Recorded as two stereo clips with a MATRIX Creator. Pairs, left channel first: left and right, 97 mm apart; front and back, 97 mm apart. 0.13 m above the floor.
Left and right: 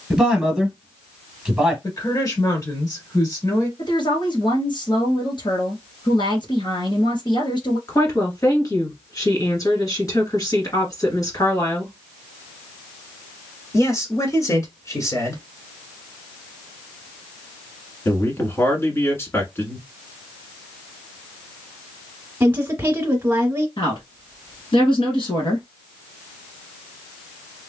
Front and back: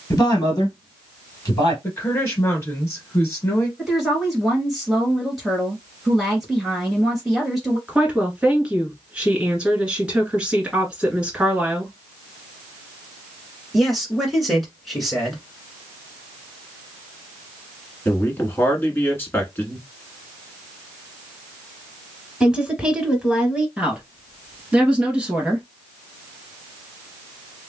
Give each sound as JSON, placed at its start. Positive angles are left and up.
{"t": 0.1, "sound": "a man speaking", "azimuth_deg": -15, "distance_m": 1.6}
{"t": 1.8, "sound": "a woman speaking", "azimuth_deg": 55, "distance_m": 1.9}
{"t": 3.8, "sound": "a woman speaking", "azimuth_deg": 90, "distance_m": 2.0}
{"t": 7.9, "sound": "a woman speaking", "azimuth_deg": 105, "distance_m": 1.6}
{"t": 13.7, "sound": "a man speaking", "azimuth_deg": 90, "distance_m": 1.5}
{"t": 18.1, "sound": "a man speaking", "azimuth_deg": 50, "distance_m": 1.3}
{"t": 22.4, "sound": "a woman speaking", "azimuth_deg": -110, "distance_m": 1.3}
{"t": 23.8, "sound": "a woman speaking", "azimuth_deg": 105, "distance_m": 2.0}